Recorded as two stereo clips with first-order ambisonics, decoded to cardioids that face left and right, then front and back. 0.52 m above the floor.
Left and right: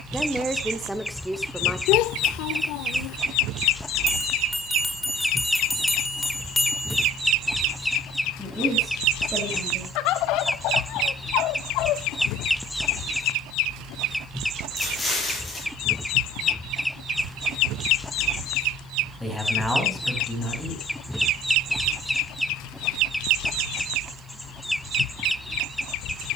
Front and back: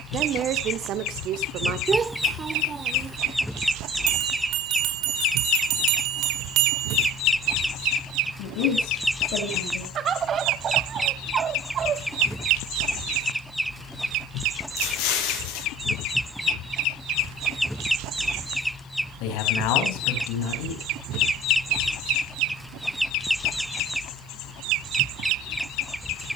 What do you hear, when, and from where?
0.1 s a woman speaking: 175° right, 1.0 m; by 1.8 s 170° right, 1.6 m
1.9 s a child speaking: 110° left, 0.8 m
4.1 s a bell: 175° left, 2 m
8.4 s a woman speaking: straight ahead, 6.5 m
9.9 s a bird: 120° left, 0.7 m
14.8 s an explosion: 15° left, 6.5 m
19.2 s a man speaking: straight ahead, 4.5 m